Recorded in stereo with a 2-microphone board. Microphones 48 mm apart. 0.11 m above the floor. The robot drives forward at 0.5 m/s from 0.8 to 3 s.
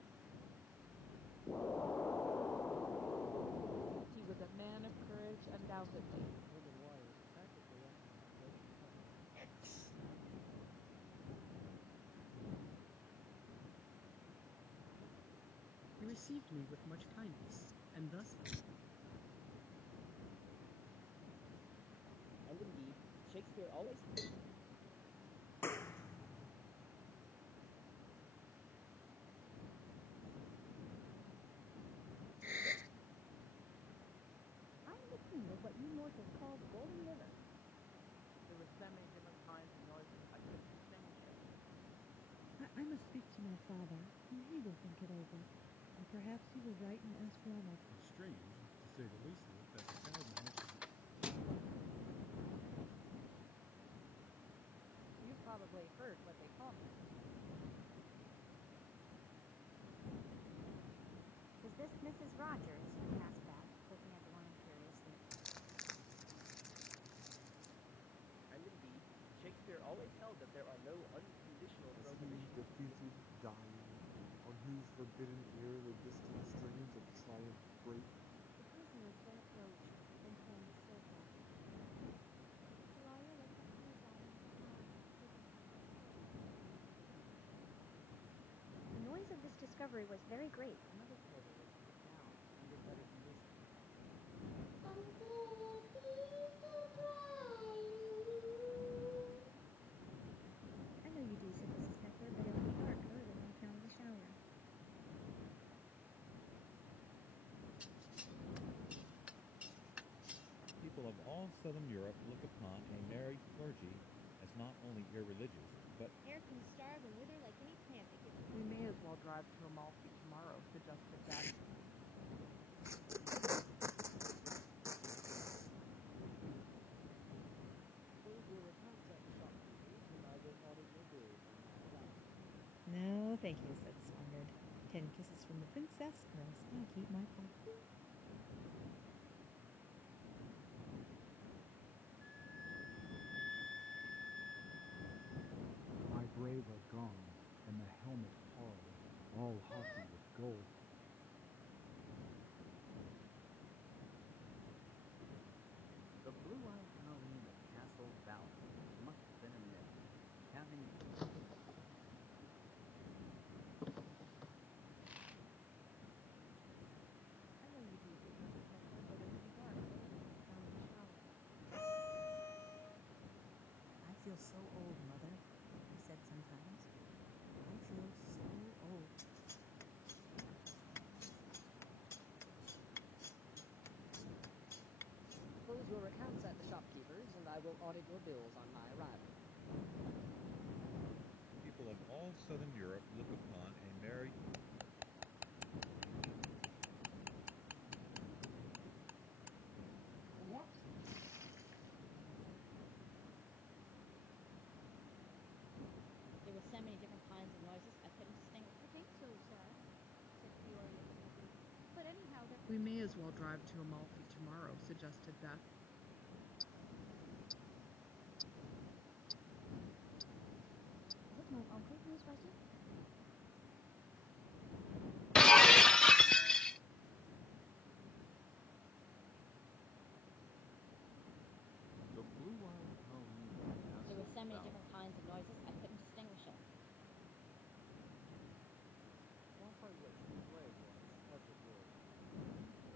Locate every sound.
1.5 s an explosion: 50° left (ahead or behind); by 4.0 s 40° left (ahead or behind)
4.2 s a woman speaking: 55° right (ahead or behind)
6.5 s a man speaking: 70° right (ahead or behind)
9.3 s whispering: 50° right (ahead or behind)
16.0 s a man speaking: 5° left (ahead or behind)
18.4 s tearing paper: 25° right (ahead or behind)
22.5 s a man speaking: 5° right (ahead or behind)
24.2 s a cowbell: centre (ahead or behind)
25.6 s a clap: 55° left (ahead or behind)
32.4 s a gasp: 40° right (ahead or behind)
34.9 s a woman speaking: 60° right (ahead or behind)
38.5 s a woman speaking: 75° left (ahead or behind)
42.6 s a woman speaking: 30° left (ahead or behind)
47.9 s a man speaking: centre (ahead or behind)
49.8 s a thud: 25° right (ahead or behind)
55.2 s a woman speaking: 75° right (ahead or behind)
61.6 s a woman speaking: 55° right (ahead or behind)
65.3 s crumpling: 15° left (ahead or behind)
68.5 s a man speaking: 25° right (ahead or behind)
72.0 s a man speaking: 75° right (ahead or behind)
78.6 s a woman speaking: 50° right (ahead or behind)
83.0 s a woman speaking: 45° left (ahead or behind)
88.9 s a woman speaking: 85° left
90.9 s a man speaking: 75° left (ahead or behind)
94.8 s singing: 15° left (ahead or behind)
101.0 s a woman speaking: 45° left (ahead or behind)
107.8 s scissors: 25° right (ahead or behind)
110.8 s a man speaking: 55° left (ahead or behind)
116.2 s a woman speaking: 45° right (ahead or behind)
118.5 s a woman speaking: 80° left
121.3 s tape being pulled: 50° left (ahead or behind)
122.8 s tape being pulled: 80° right
128.2 s a man speaking: 70° right (ahead or behind)
132.9 s a woman speaking: centre (ahead or behind)
137.7 s a cowbell: 20° left (ahead or behind)
142.2 s a flute: 10° left (ahead or behind)
146.1 s a man speaking: 45° right (ahead or behind)
149.7 s singing: 25° left (ahead or behind)
156.2 s a man speaking: 75° right (ahead or behind)
161.0 s a drawer: 5° left (ahead or behind)
165.1 s a dropped coin: 30° right (ahead or behind)
167.6 s a woman speaking: 45° left (ahead or behind)
171.7 s a violin: 65° left (ahead or behind)
174.0 s a woman speaking: 65° right (ahead or behind)
179.2 s scissors: 60° left (ahead or behind)
185.7 s a man speaking: 85° right
191.6 s a man speaking: 20° right (ahead or behind)
194.5 s cutlery clinking: 45° right (ahead or behind)
200.4 s breaking glass: 80° right
206.4 s a woman speaking: 20° right (ahead or behind)
208.8 s a woman speaking: 75° right (ahead or behind)
212.7 s a woman speaking: 5° left (ahead or behind)
216.6 s ticking: 15° left (ahead or behind)
221.3 s a woman speaking: 25° left (ahead or behind)
225.3 s breaking glass: 15° left (ahead or behind)
232.1 s a man speaking: 35° left (ahead or behind)
234.1 s a woman speaking: 35° left (ahead or behind)
239.6 s a man speaking: 55° right (ahead or behind)